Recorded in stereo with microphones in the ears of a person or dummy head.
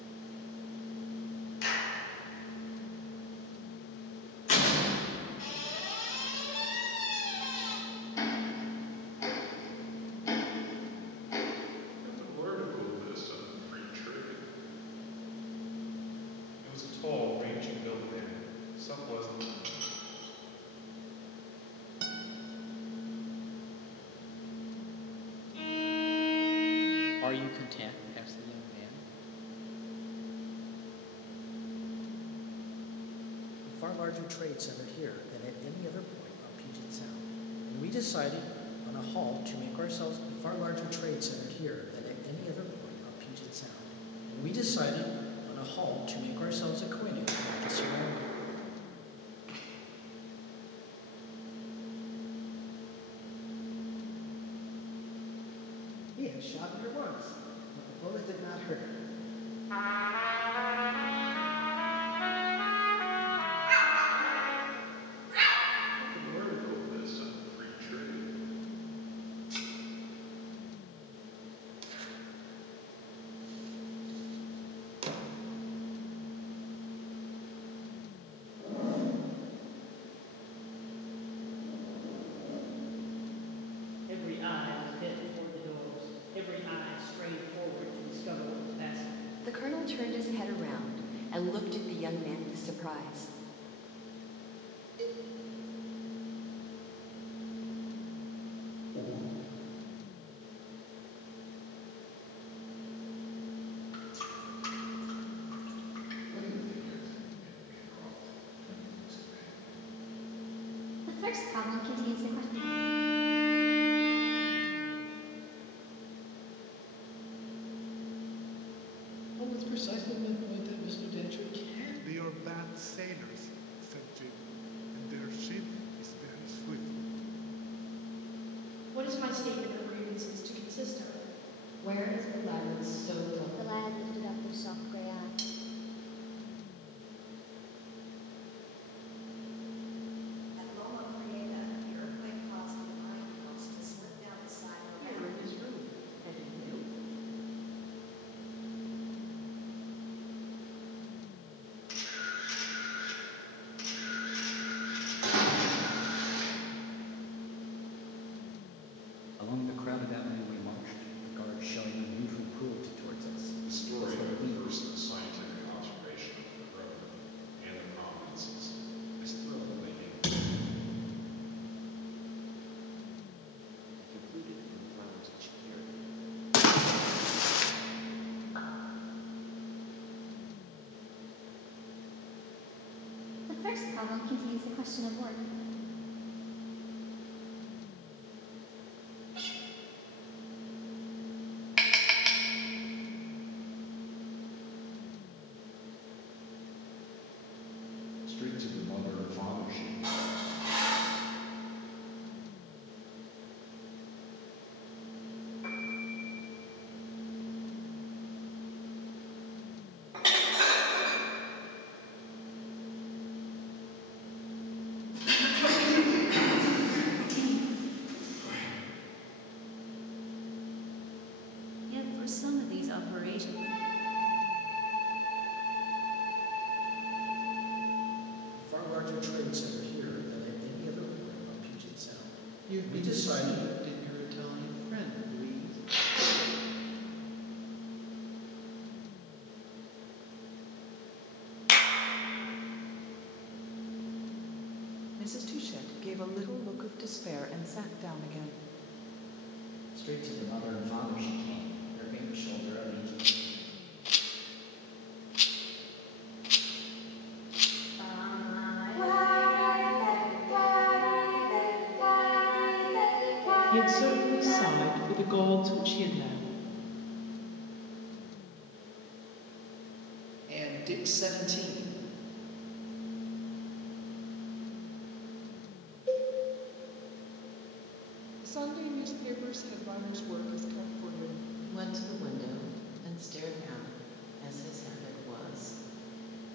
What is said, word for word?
Are you content? Asked the young man. Far larger trade centered here than at any other point on Puget Sound. And we decided on a halt to make ourselves a far larger trade centered here than at any other point on Puget Sound. And we decided on a halt to make ourselves acquainted with the surroundings. He had shot her once, but the bullet did not hurt her. Every eye was bent toward the doors. Every eye strained forward to discover what was passing. The colonel turned his head around and looked at the young man with surprise. What do you think you're attempting to get, Bancroft? Turning to his companion. The first problem contains the question. Precisely my point that Mister Dantridge had. They are bad sailors, said Jim, and their ship is very swift. What is my statement of grievances to consist of? Where is the lad with so dull? The lad lifted up their soft gray eye. At Loma Prieta, the earthquake caused the mooring post to slip down the side of the boat. Here in his room, and in view. Along the crowded avenue we marched, the guards showing unusual cruelty towards us. The story of the first scientific observation of the corona and the prominences is thrillingly incomplete. I concluded from the flowers that she carried. The first problem contains the question of work. Straight to the mother and father ship. Yet for some of these operations, far larger trade center here than at any other point on Puget Sound. You've we decided did your Italian friend, Louise. Missus Touchette gave a little look of despair and sat down again. Straight to the mother and father she came, gripping the shoulder of Agent. He had certainly sighed for the golds which he had had. And Dick seventeen. The Sunday newspaper's headliner's work is cut for him. He went to the window and stared out, as his habit was.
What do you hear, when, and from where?
1.6 s a clap: 65° left (ahead or behind), 2 m
4.5 s a door slam: 45° left (ahead or behind), 1.3 m
8.2 s ticking: 15° left (ahead or behind), 0.7 m
12.0 s a man speaking: 80° right, 1.9 m
16.6 s a man speaking: 45° left (ahead or behind), 3 m
19.4 s a dropped coin: 35° right (ahead or behind), 1.8 m
22.0 s a guitar: 60° right (ahead or behind), 0.8 m
25.5 s a violin: 35° left (ahead or behind), 0.9 m
27.2 s a man speaking: 30° left (ahead or behind), 0.6 m
33.7 s a man speaking: 55° left (ahead or behind), 0.7 m
40.3 s a man speaking: 80° left, 1.1 m
47.3 s a gunshot: 50° right (ahead or behind), 1.0 m
49.5 s writing: centre (ahead or behind), 2.5 m
56.2 s a man speaking: 35° left (ahead or behind), 0.8 m
59.7 s a trumpet: 15° left (ahead or behind), 0.8 m
63.7 s an explosion: 50° right (ahead or behind), 1.2 m
66.0 s a man speaking: 80° right, 1.4 m
69.5 s a thud: centre (ahead or behind), 2 m
71.8 s a zipper: 35° right (ahead or behind), 0.6 m
78.6 s a zipper: 40° left (ahead or behind), 3.5 m
84.1 s a man speaking: 40° right (ahead or behind), 0.9 m
89.4 s a woman speaking: 5° left (ahead or behind), 1.1 m
95.0 s a cowbell: 40° right (ahead or behind), 1.1 m
99.0 s breathing: 50° left (ahead or behind), 3 m
103.9 s a running tap: 20° left (ahead or behind), 2 m
106.3 s a man speaking: centre (ahead or behind), 3 m
111.1 s a woman speaking: 30° right (ahead or behind), 1.0 m
112.5 s a violin: 55° left (ahead or behind), 3 m
119.4 s a man speaking: 35° left (ahead or behind), 1.3 m
122.0 s a man speaking: 55° right (ahead or behind), 0.5 m
128.9 s a woman speaking: 55° right (ahead or behind), 1.8 m
131.8 s a woman speaking: 40° left (ahead or behind), 1.9 m
133.6 s a woman speaking: 25° left (ahead or behind), 0.7 m
135.4 s cutlery clinking: 60° right (ahead or behind), 1.2 m
140.6 s a woman speaking: 40° right (ahead or behind), 1.7 m
145.0 s a woman speaking: 15° right (ahead or behind), 1.2 m
151.9 s a camera shutter: 80° left, 2.5 m
155.2 s a splash: 65° right (ahead or behind), 1.9 m
159.4 s a man speaking: 70° left (ahead or behind), 0.7 m
163.6 s a man speaking: 75° right (ahead or behind), 1.9 m
170.2 s a thud: 25° left (ahead or behind), 3 m
174.0 s a man speaking: 50° right (ahead or behind), 0.9 m
176.5 s a splash: 85° left, 0.7 m
178.6 s a clap: 60° left (ahead or behind), 2.5 m
183.5 s a woman speaking: 20° right (ahead or behind), 0.6 m
189.3 s a guitar: 35° right (ahead or behind), 1.9 m
191.8 s tapping: 5° left (ahead or behind), 0.9 m
198.3 s a man speaking: 15° left (ahead or behind), 1.2 m
200.0 s dishes clattering: 10° right (ahead or behind), 3 m
205.6 s a piano: 30° left (ahead or behind), 3 m
210.1 s dishes clattering: 20° right (ahead or behind), 2.5 m
215.1 s throat clearing: 75° left (ahead or behind), 3.5 m
221.9 s a woman speaking: 75° right (ahead or behind), 0.9 m
223.6 s a flute: centre (ahead or behind), 3 m
228.6 s a man speaking: 85° right, 1.9 m
232.7 s a woman speaking: 55° right (ahead or behind), 0.7 m
235.9 s tape being pulled: centre (ahead or behind), 3 m
241.7 s a clap: 50° left (ahead or behind), 0.6 m
245.2 s a woman speaking: 5° left (ahead or behind), 0.7 m
249.9 s a man speaking: 50° left (ahead or behind), 1.4 m
253.2 s a rattle: 40° left (ahead or behind), 0.6 m
258.0 s singing: 30° left (ahead or behind), 0.9 m
263.7 s a woman speaking: 50° left (ahead or behind), 1.1 m
270.5 s a man speaking: 45° right (ahead or behind), 1.3 m
276.1 s a cowbell: 10° left (ahead or behind), 1.6 m
278.4 s a woman speaking: 30° right (ahead or behind), 0.9 m
281.7 s a woman speaking: 5° left (ahead or behind), 1.4 m